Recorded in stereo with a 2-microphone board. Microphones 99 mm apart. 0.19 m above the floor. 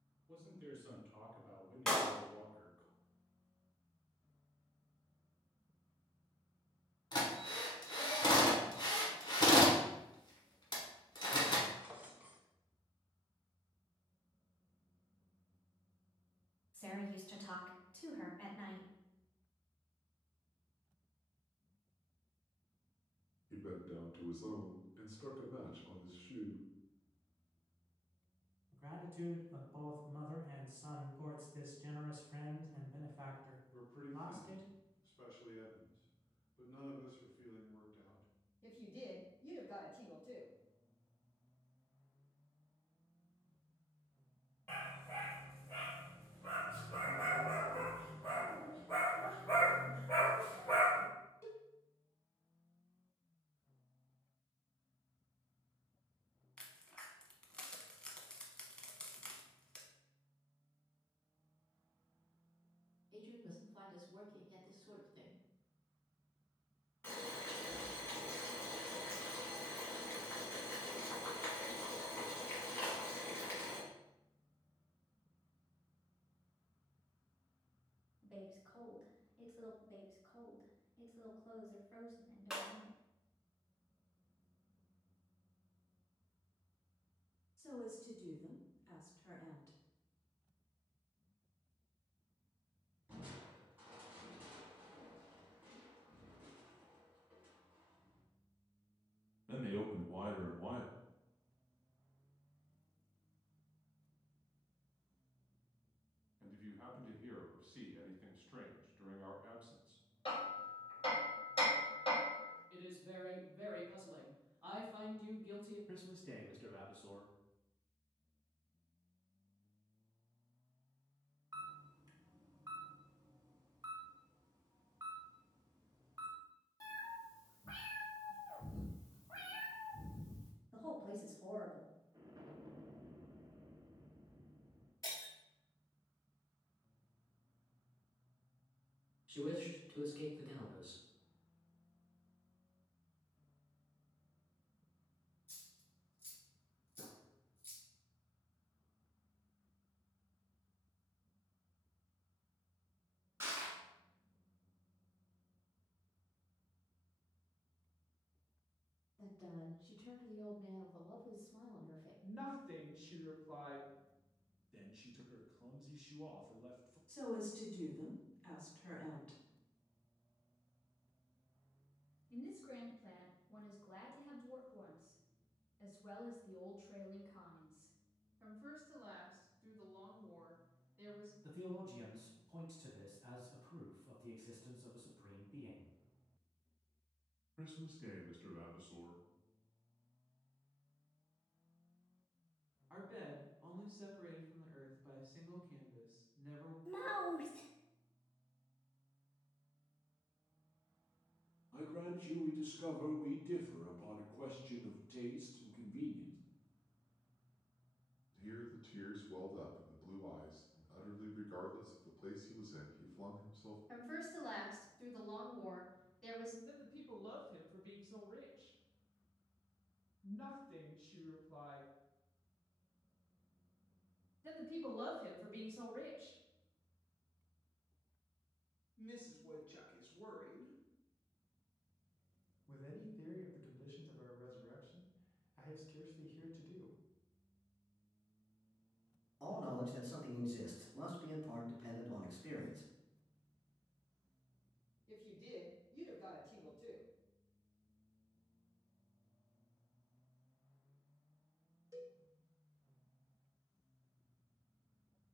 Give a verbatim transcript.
Wasn't there some talk about Whitney Walker? Sarah used to talk to her at night. He bent down to his own and struck a match on his shoe. The gratitude of both mother and son towards this generous friend and benefactor were pretty lasted, especially Evans, but none of us were feeling worked out. If you did, you'd have got a tingle too. Adrian mustn't find us working at this sort of thing. Babe's cold. It's little babe's cold. Its little clothes are frozen and don't know. So as to do them? Asked her aunt. Then they opened wider and wider. And if you happen to hear or see anything strange during our absence, it is very, very puzzling. I find you guilty of Christmas Day, Mister Vavasor. This is horrible. She wished to escape the gallows. That done, she turned to the old man with a lovely smile on her face. Nothing, she replied. Then she took her clumsy shoe off and left. So as to do them? Asked her aunt. In this grand plan, one is glad to have dwarf ones, as well as the old trailing kinds. From first to last, through the long war, there was... The theologians point to this as a proof of the existence of a supreme being. Christmas Day, Mister Vavasor. Our bed, only separated from the earth by a single canvas, never... Mouse! I grant you we discover we differ upon a question of taste and convenience. Here the tears welled up in the blue eyes, and utterly regardless of the place he was in, he flung himself... From first to last, through the long war, there was... That the people loved him for being so rich. Nothing, she replied. That the people loved him for being so rich. Missus Woodchuck is worried. With any theory of the conditions of our resurrection, I have scarcely here to do. All knowledge that something exists must be in part dependent on experience. If you did, you'd have got a tingle too.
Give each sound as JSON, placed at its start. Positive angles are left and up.
{"t": 0.3, "sound": "a man speaking", "side_deg": -20, "distance_m": 1.4}
{"t": 1.9, "sound": "a clap", "side_deg": 5, "distance_m": 1.2}
{"t": 7.1, "sound": "a drill", "side_deg": 50, "distance_m": 1.2}
{"t": 11.8, "sound": "a drawer", "side_deg": -15, "distance_m": 0.6}
{"t": 16.7, "sound": "a woman speaking", "side_deg": 15, "distance_m": 1.0}
{"t": 23.5, "sound": "a man speaking", "side_deg": 30, "distance_m": 2.0}
{"t": 28.7, "sound": "a man speaking", "side_deg": -20, "distance_m": 1.1}
{"t": 33.7, "sound": "a man speaking", "side_deg": 35, "distance_m": 1.5}
{"t": 38.6, "sound": "a woman speaking", "side_deg": 25, "distance_m": 1.7}
{"t": 44.7, "sound": "a dog barking", "side_deg": 25, "distance_m": 1.6}
{"t": 51.4, "sound": "a cowbell", "side_deg": 30, "distance_m": 0.7}
{"t": 56.6, "sound": "a crack", "side_deg": 10, "distance_m": 0.6}
{"t": 63.1, "sound": "a woman speaking", "side_deg": -50, "distance_m": 1.5}
{"t": 67.0, "sound": "boiling", "side_deg": 25, "distance_m": 1.3}
{"t": 72.8, "sound": "breaking glass", "side_deg": 20, "distance_m": 0.8}
{"t": 78.2, "sound": "a woman speaking", "side_deg": -10, "distance_m": 1.3}
{"t": 79.8, "sound": "a woman speaking", "side_deg": 30, "distance_m": 1.8}
{"t": 82.5, "sound": "breaking glass", "side_deg": -5, "distance_m": 0.9}
{"t": 87.6, "sound": "a woman speaking", "side_deg": 30, "distance_m": 1.7}
{"t": 93.1, "sound": "crushing", "side_deg": -15, "distance_m": 1.8}
{"t": 99.5, "sound": "a man speaking", "side_deg": -20, "distance_m": 1.0}
{"t": 106.4, "sound": "a man speaking", "side_deg": -15, "distance_m": 1.0}
{"t": 110.2, "sound": "hammering", "side_deg": 65, "distance_m": 2.0}
{"t": 112.7, "sound": "a woman speaking", "side_deg": -15, "distance_m": 1.8}
{"t": 115.9, "sound": "a man speaking", "side_deg": 10, "distance_m": 1.1}
{"t": 121.5, "sound": "a camera shutter", "side_deg": -35, "distance_m": 1.1}
{"t": 126.8, "sound": "a cat meowing", "side_deg": 35, "distance_m": 1.3}
{"t": 130.7, "sound": "a woman speaking", "side_deg": 10, "distance_m": 1.6}
{"t": 132.1, "sound": "an explosion", "side_deg": -45, "distance_m": 0.6}
{"t": 135.0, "sound": "breaking glass", "side_deg": 35, "distance_m": 1.5}
{"t": 139.3, "sound": "a man speaking", "side_deg": -15, "distance_m": 1.7}
{"t": 145.5, "sound": "a dropped coin", "side_deg": 20, "distance_m": 1.2}
{"t": 147.0, "sound": "a gunshot", "side_deg": 20, "distance_m": 1.9}
{"t": 153.4, "sound": "crushing", "side_deg": -25, "distance_m": 0.7}
{"t": 159.2, "sound": "a woman speaking", "side_deg": 30, "distance_m": 1.7}
{"t": 162.2, "sound": "a woman speaking", "side_deg": -10, "distance_m": 1.3}
{"t": 164.7, "sound": "a man speaking", "side_deg": -5, "distance_m": 1.0}
{"t": 167.1, "sound": "a woman speaking", "side_deg": 10, "distance_m": 1.6}
{"t": 172.3, "sound": "a woman speaking", "side_deg": 30, "distance_m": 1.3}
{"t": 178.4, "sound": "a woman speaking", "side_deg": -20, "distance_m": 1.1}
{"t": 181.4, "sound": "a man speaking", "side_deg": -25, "distance_m": 1.6}
{"t": 187.6, "sound": "a man speaking", "side_deg": -10, "distance_m": 1.0}
{"t": 192.9, "sound": "a woman speaking", "side_deg": -15, "distance_m": 1.1}
{"t": 196.8, "sound": "a child speaking", "side_deg": 10, "distance_m": 0.6}
{"t": 201.7, "sound": "a man speaking", "side_deg": 25, "distance_m": 1.4}
{"t": 208.3, "sound": "a man speaking", "side_deg": 55, "distance_m": 1.8}
{"t": 213.9, "sound": "a woman speaking", "side_deg": 5, "distance_m": 1.3}
{"t": 216.7, "sound": "a woman speaking", "side_deg": 40, "distance_m": 1.9}
{"t": 220.2, "sound": "a woman speaking", "side_deg": 10, "distance_m": 1.8}
{"t": 224.4, "sound": "a woman speaking", "side_deg": -25, "distance_m": 1.6}
{"t": 229.0, "sound": "a woman speaking", "side_deg": 20, "distance_m": 1.7}
{"t": 232.7, "sound": "a man speaking", "side_deg": 25, "distance_m": 1.0}
{"t": 239.4, "sound": "a man speaking", "side_deg": 0, "distance_m": 1.1}
{"t": 245.1, "sound": "a woman speaking", "side_deg": 35, "distance_m": 1.7}
{"t": 251.9, "sound": "a cowbell", "side_deg": -30, "distance_m": 0.6}